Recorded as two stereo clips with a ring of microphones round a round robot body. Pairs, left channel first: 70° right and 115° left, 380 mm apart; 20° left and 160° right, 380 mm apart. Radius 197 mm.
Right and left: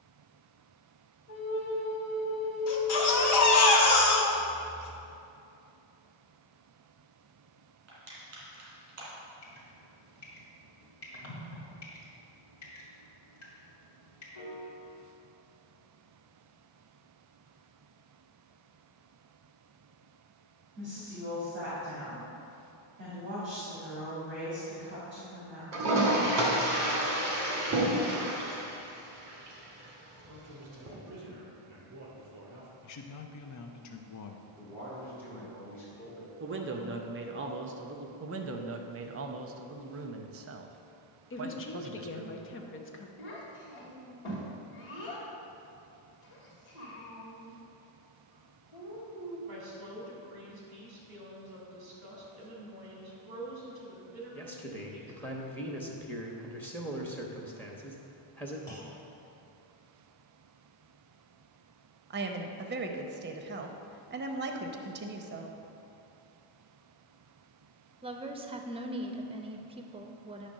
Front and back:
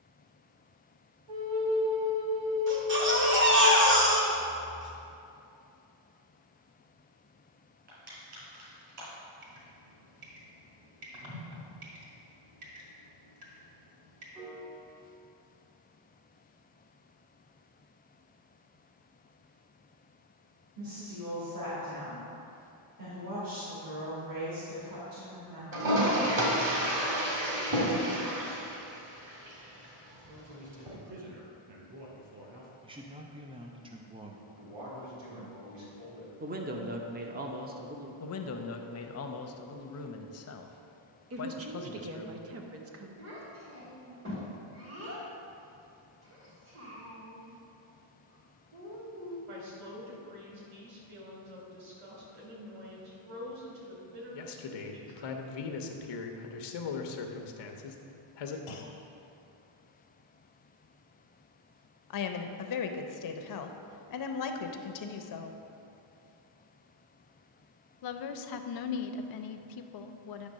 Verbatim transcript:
Missus Yule sat down, and watched the girl raise the cup to her mouth. Doctor was taken prisoner and brought before Alfred. He should not be allowed to drink water. The water was doing what we scolded. The window nook made almost a little a window nook made almost a little room in itself. It Quite was changed again room. by Temperance coming. By slow degrees, these feelings of disgust and annoyance rose into the bitter Yesterday, the planet Venus appeared under similar circumstances. Has it? I am in a very good state of health, and am likely to continue so. Lovers have no need of any people whatever.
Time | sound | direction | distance
1.3 | a flute | 125° right | 1.3 m
2.7 | a baby crying | 95° right | 1.2 m
7.9 | crushing | 160° left | 3 m
9.4 | dripping | 120° right | 2 m
14.3 | a piano | 70° right | 1.9 m
20.8 | a woman speaking | 170° left | 2.5 m
25.7 | a toilet flushing | 160° left | 2 m
30.3 | a man speaking | 160° left | 3 m
32.8 | a man speaking | 85° right | 0.6 m
34.5 | a man speaking | 150° right | 2 m
36.4 | a man speaking | 150° left | 0.7 m
38.2 | a man speaking | 65° left | 0.7 m
41.3 | a woman speaking | 115° right | 0.9 m
43.2 | a child speaking | 100° right | 2 m
49.5 | a woman speaking | 170° left | 2.5 m
54.3 | a man speaking | 20° left | 0.8 m
58.7 | a clunk | 15° left | 1.1 m
62.1 | a woman speaking | 55° left | 0.7 m
68.0 | a woman speaking | 40° left | 0.6 m